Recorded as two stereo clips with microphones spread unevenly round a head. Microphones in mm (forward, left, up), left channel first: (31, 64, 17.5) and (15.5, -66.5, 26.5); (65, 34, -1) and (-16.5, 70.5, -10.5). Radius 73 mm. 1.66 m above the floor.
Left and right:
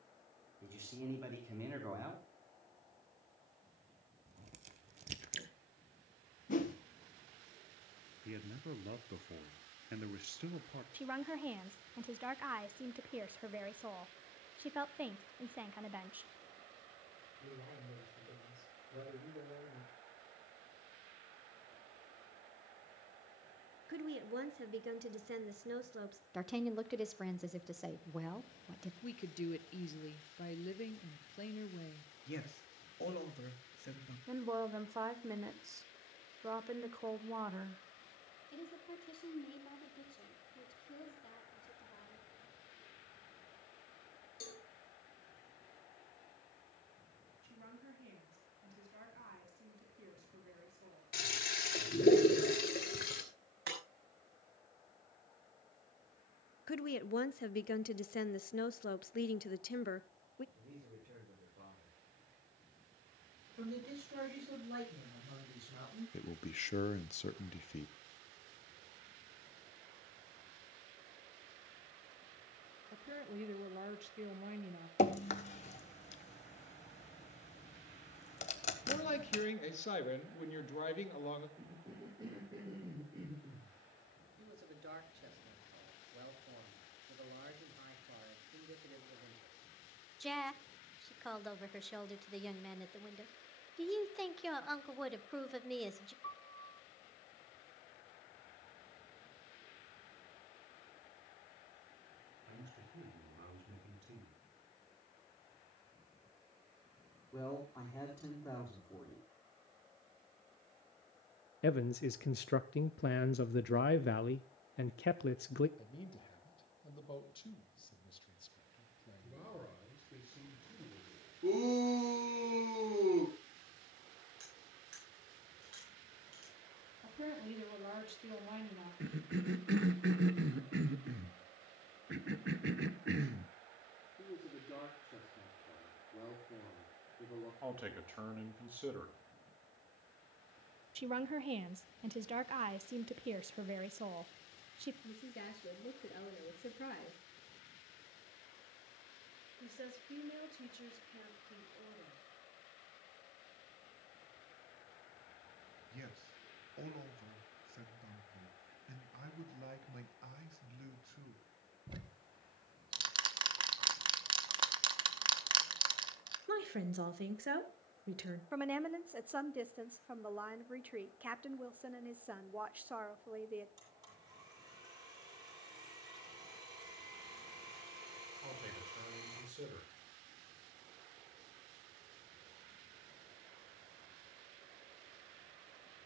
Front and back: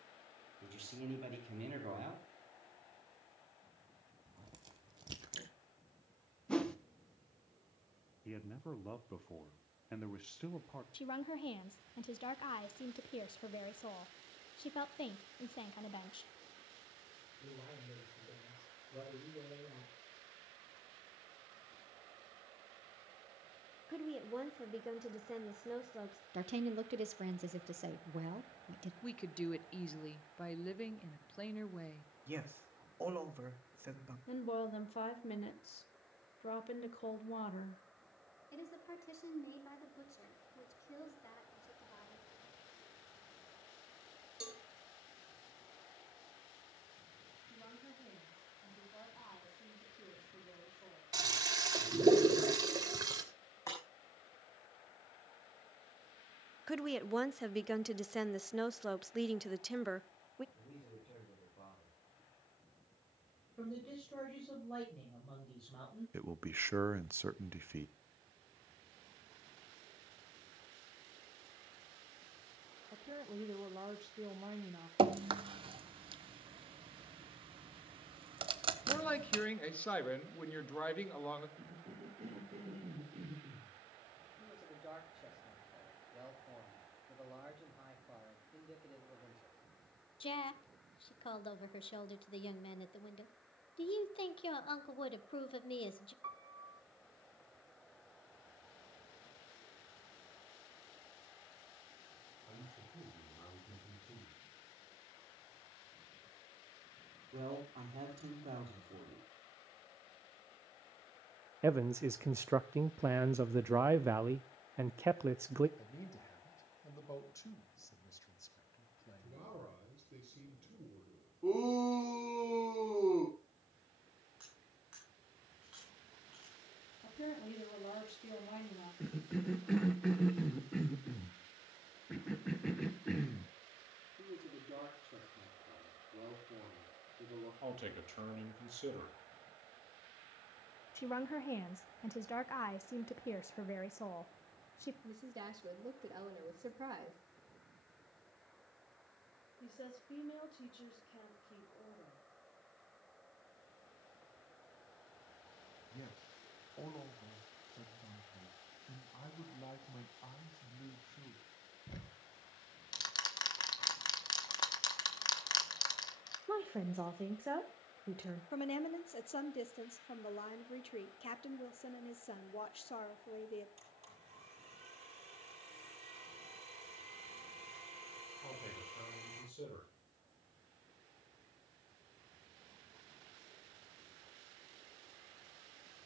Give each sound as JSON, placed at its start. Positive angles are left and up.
{"t": 0.6, "sound": "a man speaking", "azimuth_deg": -170, "distance_m": 4.5}
{"t": 4.3, "sound": "a crack", "azimuth_deg": -140, "distance_m": 0.9}
{"t": 6.5, "sound": "a whoosh", "azimuth_deg": 55, "distance_m": 1.7}
{"t": 8.2, "sound": "a man speaking", "azimuth_deg": -105, "distance_m": 0.9}
{"t": 10.9, "sound": "a woman speaking", "azimuth_deg": -20, "distance_m": 0.8}
{"t": 17.4, "sound": "a man speaking", "azimuth_deg": -120, "distance_m": 8.0}
{"t": 23.9, "sound": "a woman speaking", "azimuth_deg": -115, "distance_m": 1.2}
{"t": 26.3, "sound": "a woman speaking", "azimuth_deg": 175, "distance_m": 1.0}
{"t": 29.0, "sound": "a woman speaking", "azimuth_deg": 50, "distance_m": 1.0}
{"t": 32.3, "sound": "a man speaking", "azimuth_deg": 90, "distance_m": 2.5}
{"t": 34.3, "sound": "a woman speaking", "azimuth_deg": -30, "distance_m": 1.5}
{"t": 38.5, "sound": "a woman speaking", "azimuth_deg": 30, "distance_m": 5.0}
{"t": 44.4, "sound": "a cowbell", "azimuth_deg": 70, "distance_m": 4.0}
{"t": 47.4, "sound": "a woman speaking", "azimuth_deg": -105, "distance_m": 4.0}
{"t": 51.1, "sound": "a toilet flushing", "azimuth_deg": 110, "distance_m": 2.5}
{"t": 53.7, "sound": "breaking glass", "azimuth_deg": -95, "distance_m": 6.0}
{"t": 56.7, "sound": "a woman speaking", "azimuth_deg": 70, "distance_m": 0.6}
{"t": 60.5, "sound": "a man speaking", "azimuth_deg": -85, "distance_m": 7.0}
{"t": 63.6, "sound": "a man speaking", "azimuth_deg": -110, "distance_m": 8.5}
{"t": 66.1, "sound": "a man speaking", "azimuth_deg": 95, "distance_m": 0.5}
{"t": 72.9, "sound": "a woman speaking", "azimuth_deg": -140, "distance_m": 1.3}
{"t": 75.0, "sound": "dripping", "azimuth_deg": 130, "distance_m": 1.0}
{"t": 78.9, "sound": "a woman speaking", "azimuth_deg": 45, "distance_m": 2.0}
{"t": 81.6, "sound": "a cough", "azimuth_deg": -165, "distance_m": 6.0}
{"t": 84.4, "sound": "a man speaking", "azimuth_deg": -120, "distance_m": 3.0}
{"t": 90.2, "sound": "a woman speaking", "azimuth_deg": -10, "distance_m": 1.3}
{"t": 96.2, "sound": "a piano", "azimuth_deg": 140, "distance_m": 1.1}
{"t": 102.5, "sound": "a man speaking", "azimuth_deg": -105, "distance_m": 4.0}
{"t": 107.3, "sound": "a woman speaking", "azimuth_deg": 160, "distance_m": 4.0}
{"t": 111.6, "sound": "a man speaking", "azimuth_deg": 90, "distance_m": 0.5}
{"t": 115.8, "sound": "a man speaking", "azimuth_deg": 30, "distance_m": 2.5}
{"t": 119.2, "sound": "a man speaking", "azimuth_deg": -175, "distance_m": 8.0}
{"t": 121.4, "sound": "a shout", "azimuth_deg": -120, "distance_m": 4.5}
{"t": 124.4, "sound": "cutlery clinking", "azimuth_deg": -120, "distance_m": 9.0}
{"t": 127.0, "sound": "a woman speaking", "azimuth_deg": -55, "distance_m": 4.0}
{"t": 129.0, "sound": "a cough", "azimuth_deg": -110, "distance_m": 1.3}
{"t": 134.2, "sound": "a man speaking", "azimuth_deg": 160, "distance_m": 4.0}
{"t": 137.6, "sound": "a man speaking", "azimuth_deg": -175, "distance_m": 2.5}
{"t": 140.9, "sound": "a woman speaking", "azimuth_deg": -75, "distance_m": 0.8}
{"t": 145.0, "sound": "a woman speaking", "azimuth_deg": 110, "distance_m": 2.5}
{"t": 149.6, "sound": "a woman speaking", "azimuth_deg": -80, "distance_m": 3.0}
{"t": 155.9, "sound": "a man speaking", "azimuth_deg": -90, "distance_m": 2.0}
{"t": 161.9, "sound": "ticking", "azimuth_deg": -55, "distance_m": 1.0}
{"t": 166.5, "sound": "a woman speaking", "azimuth_deg": -125, "distance_m": 1.4}
{"t": 168.5, "sound": "a woman speaking", "azimuth_deg": -20, "distance_m": 1.0}
{"t": 173.8, "sound": "a blender", "azimuth_deg": -165, "distance_m": 8.5}
{"t": 178.4, "sound": "a man speaking", "azimuth_deg": -65, "distance_m": 6.0}